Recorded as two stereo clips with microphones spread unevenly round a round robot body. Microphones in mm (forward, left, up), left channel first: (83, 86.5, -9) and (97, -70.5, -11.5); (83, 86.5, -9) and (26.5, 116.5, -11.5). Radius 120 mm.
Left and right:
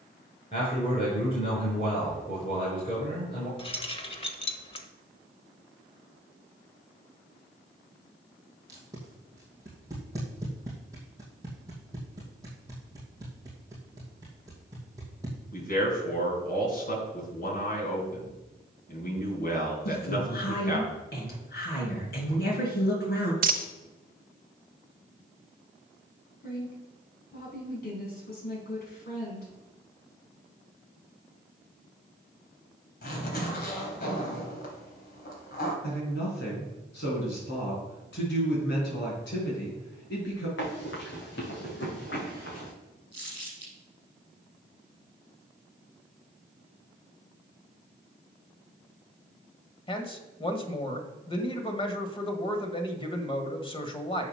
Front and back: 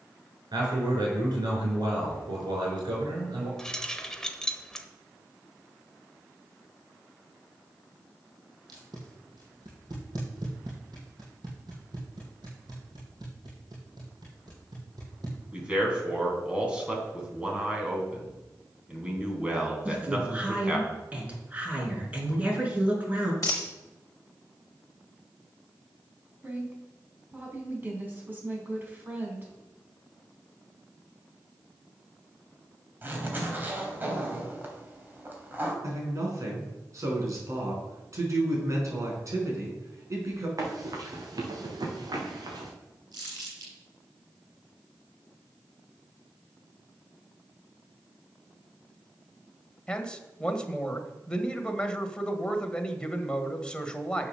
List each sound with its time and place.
0.5 s a man speaking: 160° left, 4.5 m
3.6 s keys jangling: 50° left, 1.2 m
8.7 s tape being pulled: 160° right, 2 m
15.5 s a man speaking: 80° left, 3.5 m
19.9 s a woman speaking: 85° left, 4.5 m
23.4 s a dropped coin: 75° right, 0.6 m
26.4 s a woman speaking: 95° left, 4 m
33.0 s a zipper: 95° left, 2.5 m
35.8 s a man speaking: 120° left, 4.5 m
40.6 s running footsteps: 125° left, 4.5 m; by 42.7 s 150° left, 3.5 m
43.1 s crumpling: 165° left, 4.5 m
49.9 s a man speaking: 45° left, 1.5 m